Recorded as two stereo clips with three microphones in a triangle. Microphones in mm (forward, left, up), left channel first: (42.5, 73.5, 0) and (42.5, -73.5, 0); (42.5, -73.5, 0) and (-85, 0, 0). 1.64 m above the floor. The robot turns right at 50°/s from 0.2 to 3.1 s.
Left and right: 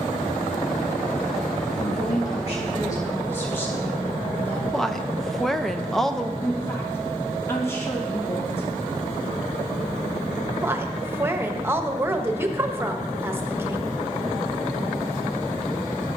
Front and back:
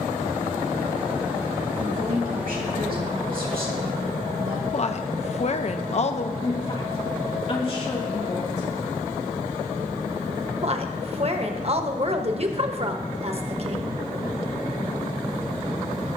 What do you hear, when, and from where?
1.8 s a woman speaking: 95° left, 2 m; by 4.6 s 165° left, 2 m
4.7 s a woman speaking: 5° left, 0.7 m
6.4 s a woman speaking: 20° left, 2.5 m
10.6 s a woman speaking: 160° right, 0.9 m